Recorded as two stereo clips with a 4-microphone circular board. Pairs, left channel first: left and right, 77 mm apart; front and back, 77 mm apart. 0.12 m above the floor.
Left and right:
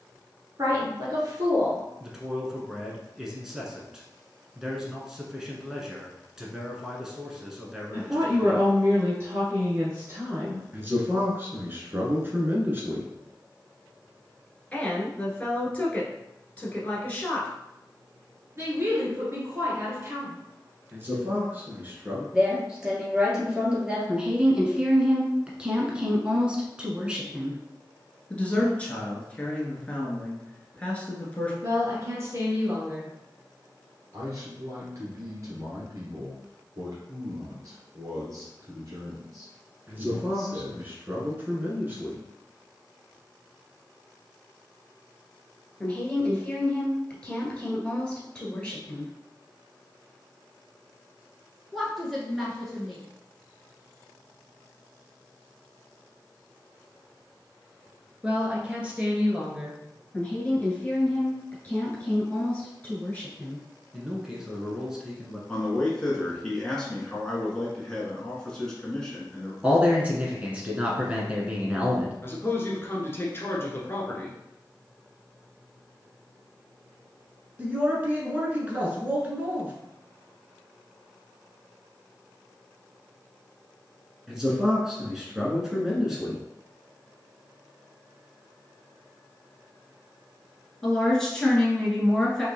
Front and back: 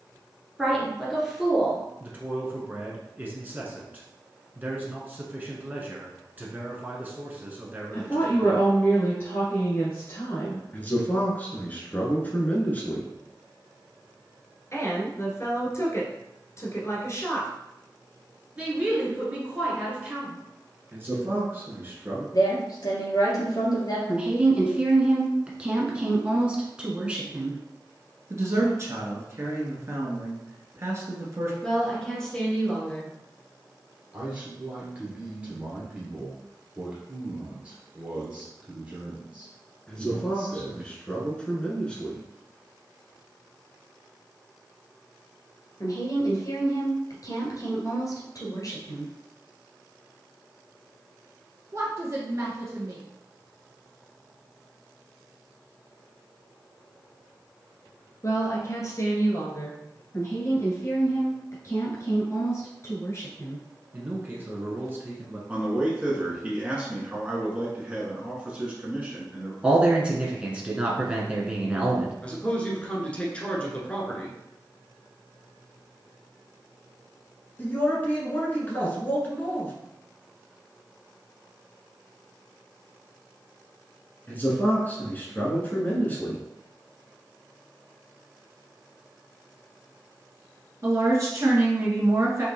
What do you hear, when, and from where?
0.6 s a woman speaking: 95° right, 1.9 m
2.0 s a man speaking: 165° right, 1.2 m
7.9 s a woman speaking: 45° right, 1.5 m
10.7 s a man speaking: 50° right, 1.4 m
14.7 s a woman speaking: 25° left, 1.6 m
18.6 s a woman speaking: 120° right, 2 m
20.9 s a man speaking: 135° right, 1.7 m
22.3 s a woman speaking: 10° right, 2 m
24.1 s a woman speaking: 140° right, 1.0 m
28.3 s a man speaking: 155° left, 1.5 m
31.6 s a woman speaking: 75° right, 2.0 m
34.1 s a man speaking: 110° right, 1.9 m
39.9 s a man speaking: 65° right, 1.6 m
45.8 s a woman speaking: 15° left, 1.9 m
51.7 s a woman speaking: 175° right, 1.3 m
58.2 s a woman speaking: 20° right, 1.5 m
60.1 s a woman speaking: 30° left, 1.8 m
63.9 s a man speaking: 165° right, 1.3 m
65.5 s a man speaking: 155° left, 1.5 m
69.6 s a man speaking: 130° right, 1.1 m
72.2 s a man speaking: 65° left, 1.3 m
77.6 s a man speaking: 35° right, 1.5 m
84.3 s a man speaking: 15° right, 1.6 m
90.8 s a woman speaking: 170° left, 1.3 m